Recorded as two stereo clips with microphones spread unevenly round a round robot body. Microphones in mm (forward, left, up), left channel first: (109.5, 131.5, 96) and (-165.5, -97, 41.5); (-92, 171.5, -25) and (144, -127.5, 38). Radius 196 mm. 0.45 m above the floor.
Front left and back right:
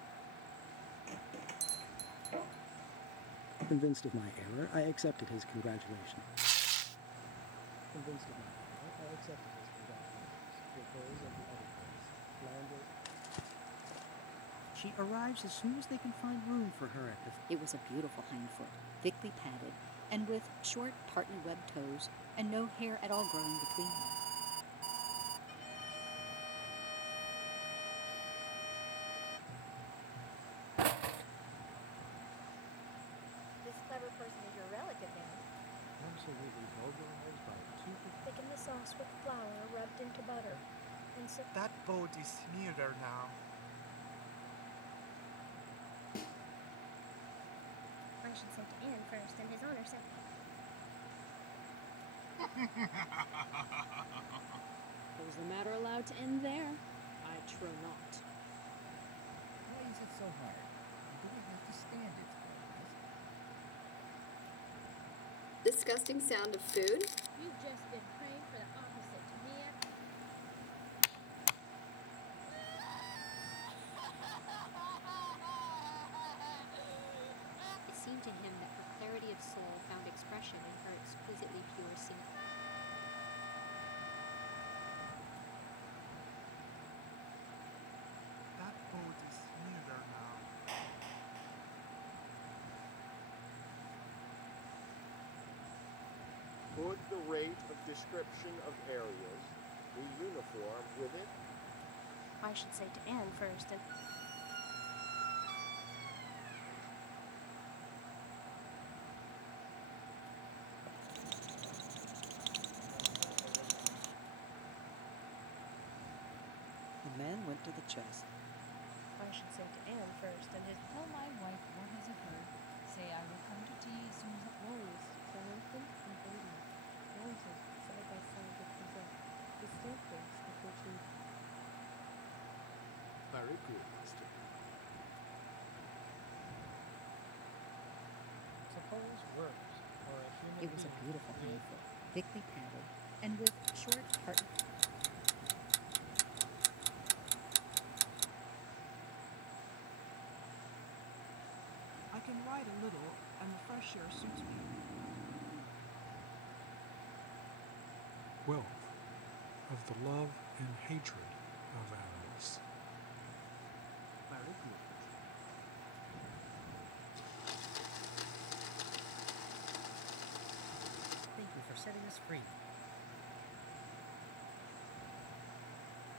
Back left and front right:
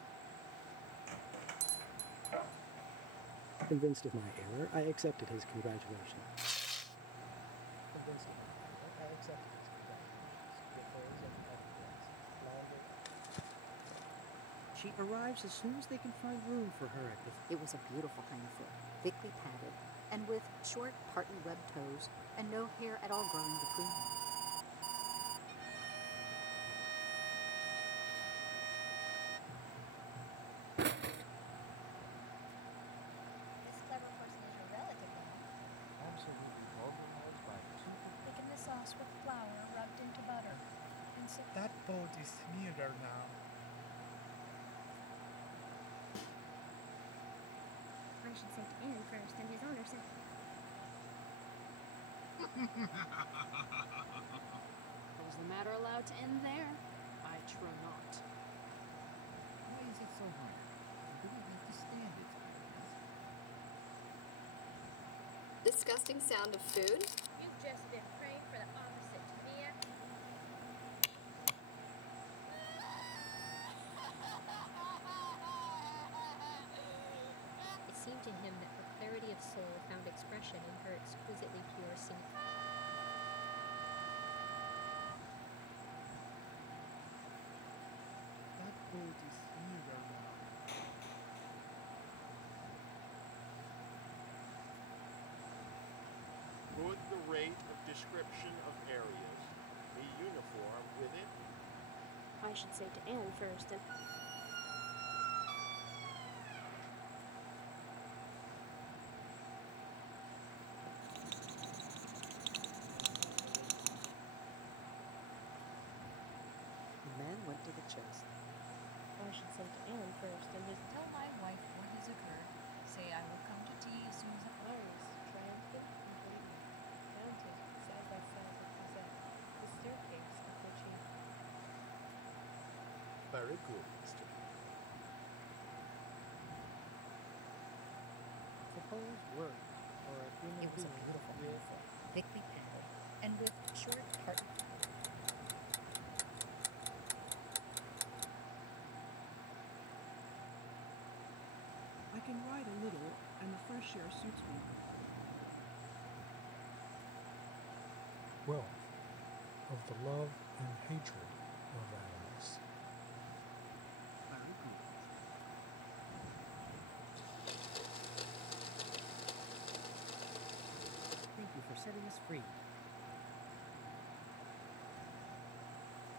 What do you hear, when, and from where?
1.1 s a bell: 65° right
3.7 s a man speaking: 10° left
6.4 s tearing paper: 145° right
7.9 s a man speaking: 60° right
13.1 s a drawer: 70° left
14.8 s a man speaking: 10° left
17.5 s a woman speaking: 145° right
23.1 s an alarm: 90° right
25.5 s a violin: 35° right
29.5 s a pop: 115° right
33.6 s a woman speaking: 130° left
36.0 s a man speaking: 85° right
38.2 s a woman speaking: 115° left
41.5 s a man speaking: 170° right
46.1 s a snare drum: 105° left
48.2 s a woman speaking: 120° right
52.4 s laughter: 175° right
55.2 s a woman speaking: 85° right
59.7 s a man speaking: 105° right
65.7 s crumpling: 100° left
67.4 s a woman speaking: 60° right
69.8 s typing on a keyboard: 55° left
72.5 s crying: 95° right
77.9 s a woman speaking: 80° left
82.3 s a trumpet: 20° right
88.6 s a man speaking: 155° right
90.7 s a clap: 165° right
96.8 s a man speaking: 45° right
102.4 s a woman speaking: 25° left
103.9 s a squeak: 75° right
110.9 s writing: 105° right
117.0 s a man speaking: 140° right
119.2 s a woman speaking: 130° right
120.9 s a woman speaking: 40° right
124.6 s a woman speaking: 60° right
133.3 s a man speaking: 10° left
138.7 s a man speaking: 135° right
140.6 s a woman speaking: 50° right
143.5 s ticking: 145° right
152.1 s a woman speaking: 120° right
154.0 s snoring: 60° right
158.5 s a man speaking: 135° right
164.3 s a man speaking: 100° right
167.2 s a blender: 60° left
171.4 s a man speaking: 125° right